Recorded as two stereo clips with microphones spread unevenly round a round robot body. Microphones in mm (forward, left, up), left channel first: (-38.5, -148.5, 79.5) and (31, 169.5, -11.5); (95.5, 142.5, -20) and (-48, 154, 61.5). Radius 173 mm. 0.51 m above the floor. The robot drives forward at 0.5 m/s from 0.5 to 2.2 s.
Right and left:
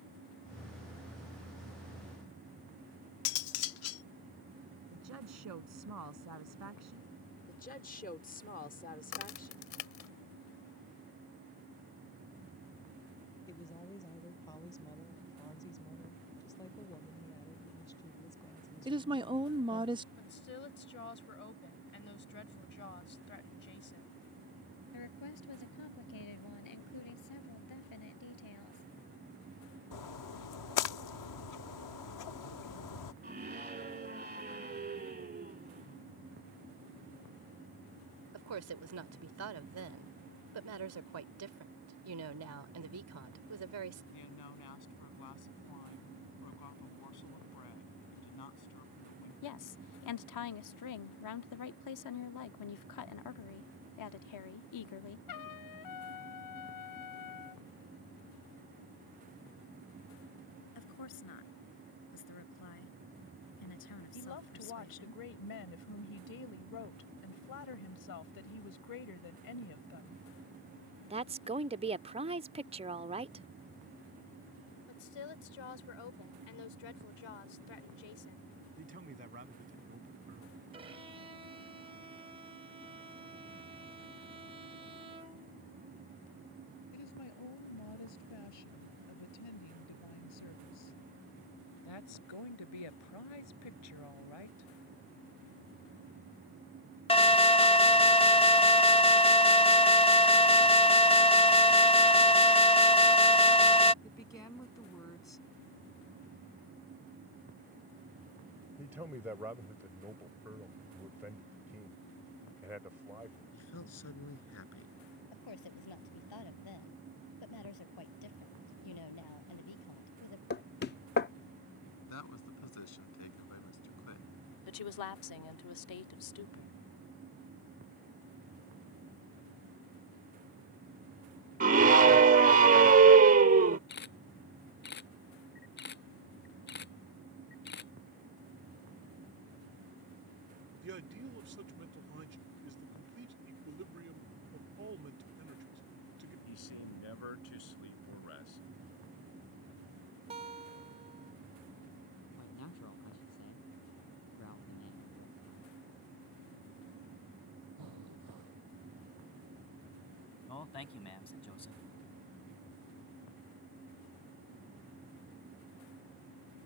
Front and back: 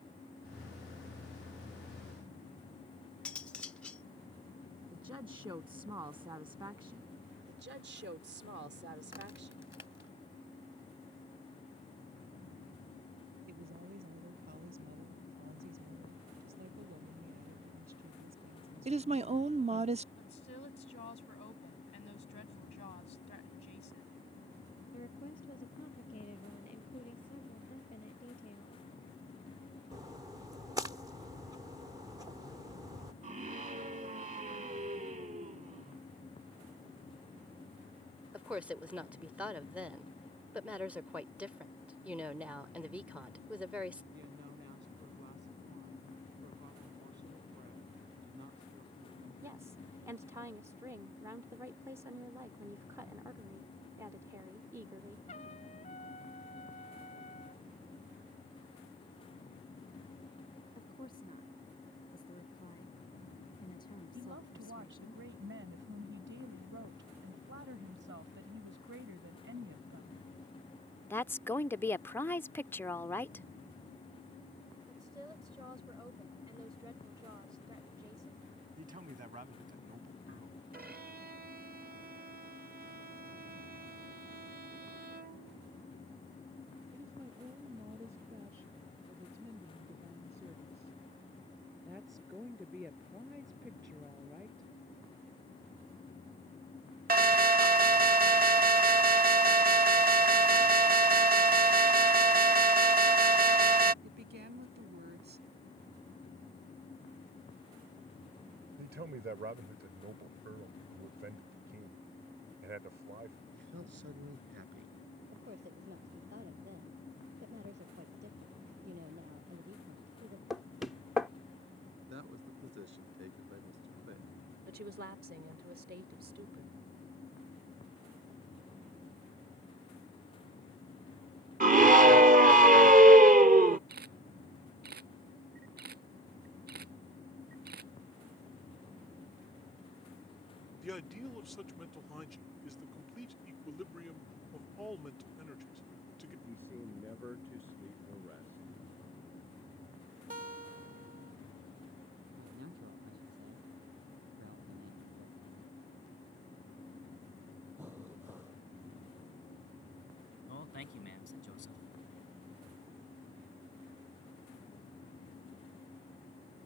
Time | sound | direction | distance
3.2 | cutlery clinking | 55° right | ?
4.9 | a woman speaking | 110° left | ?
7.5 | a woman speaking | 175° right | ?
9.1 | a crack | 95° right | ?
13.4 | a woman speaking | straight behind | ?
18.9 | a woman speaking | 105° left | ?
20.2 | a woman speaking | 40° right | ?
24.9 | a woman speaking | 70° right | ?
29.9 | a splash | 90° right | ?
33.2 | a scream | 145° left | ?
38.3 | a woman speaking | 75° left | ?
44.1 | a woman speaking | 120° right | ?
49.4 | a woman speaking | 80° right | ?
55.3 | a trumpet | 70° right | ?
60.8 | a woman speaking | 75° right | ?
64.1 | a woman speaking | 140° right | ?
71.1 | a woman speaking | 30° left | ?
74.9 | a woman speaking | 95° right | ?
78.8 | a man speaking | 140° left | ?
80.7 | a violin | 145° left | ?
86.9 | a woman speaking | 110° right | ?
91.8 | a woman speaking | 100° right | ?
97.1 | an alarm | 170° left | ?
104.0 | a woman speaking | 175° left | ?
108.8 | a man speaking | 155° left | ?
113.5 | a man speaking | 150° right | ?
115.3 | a woman speaking | 125° right | ?
120.5 | knocking | 40° right | ?
122.1 | a man speaking | 140° right | ?
124.7 | a woman speaking | 130° right | ?
131.6 | a scream | 130° left | ?
133.9 | a camera shutter | 160° right | ?
140.8 | a man speaking | 55° left | ?
146.4 | a man speaking | 95° right | ?
150.3 | a guitar | 150° left | ?
152.4 | a man speaking | 150° right | ?
157.8 | breathing | 100° left | ?
160.5 | a man speaking | 25° right | ?